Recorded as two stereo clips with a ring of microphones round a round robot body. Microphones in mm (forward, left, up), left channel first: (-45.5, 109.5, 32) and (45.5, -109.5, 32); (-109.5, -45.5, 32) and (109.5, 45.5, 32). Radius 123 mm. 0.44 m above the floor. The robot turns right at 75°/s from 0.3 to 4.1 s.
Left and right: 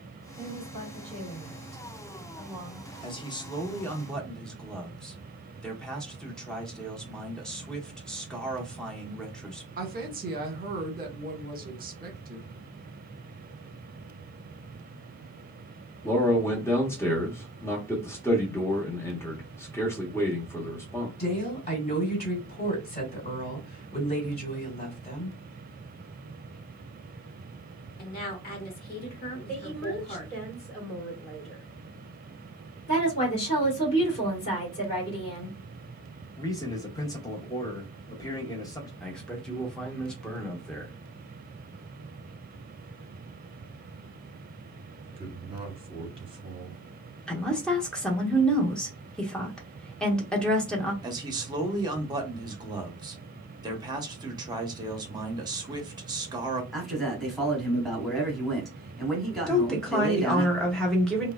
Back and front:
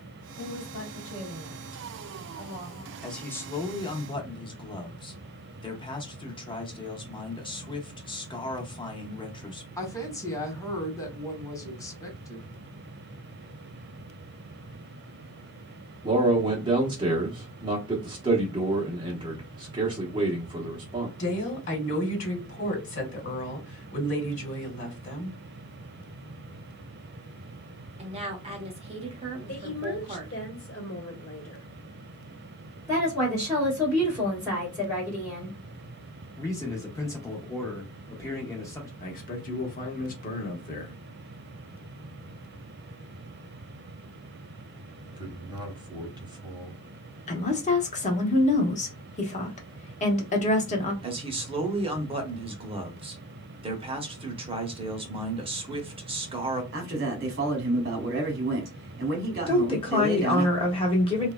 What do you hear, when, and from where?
0.4 s a woman speaking: 140° right, 1.6 m; by 2.9 s 50° left, 1.6 m
3.0 s a man speaking: 115° left, 0.7 m; by 9.7 s 165° right, 0.7 m
9.8 s a woman speaking: 90° right, 0.9 m
16.0 s a man speaking: 50° left, 0.8 m
21.2 s a woman speaking: 160° left, 1.7 m
28.0 s a woman speaking: 80° left, 1.0 m
29.5 s a woman speaking: 170° right, 1.3 m
32.9 s a woman speaking: 85° left, 1.4 m
36.4 s a man speaking: 155° left, 1.0 m
39.0 s a man speaking: 160° right, 0.8 m
45.0 s a man speaking: 30° right, 1.0 m
47.3 s a woman speaking: 165° right, 0.9 m
51.0 s a man speaking: 15° right, 0.8 m
56.7 s a man speaking: 20° left, 1.2 m
59.5 s a woman speaking: 165° right, 1.2 m